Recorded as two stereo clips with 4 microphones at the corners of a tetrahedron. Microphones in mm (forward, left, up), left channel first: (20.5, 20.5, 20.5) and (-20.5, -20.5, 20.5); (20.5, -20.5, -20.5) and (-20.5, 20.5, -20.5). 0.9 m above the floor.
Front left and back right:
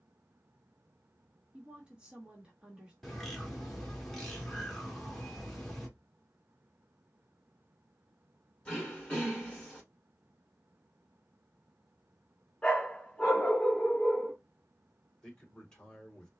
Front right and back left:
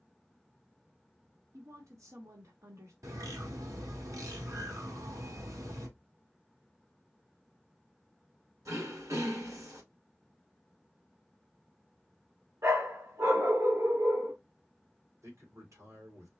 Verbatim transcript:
He wanted someone to understand. They could retire with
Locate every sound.
1.5 s a woman speaking: 155° left, 1.1 m
3.0 s a bird: 125° left, 1.6 m
8.7 s throat clearing: 115° left, 2.5 m
12.6 s a dog barking: 115° left, 2.5 m
15.2 s a man speaking: 120° left, 2.5 m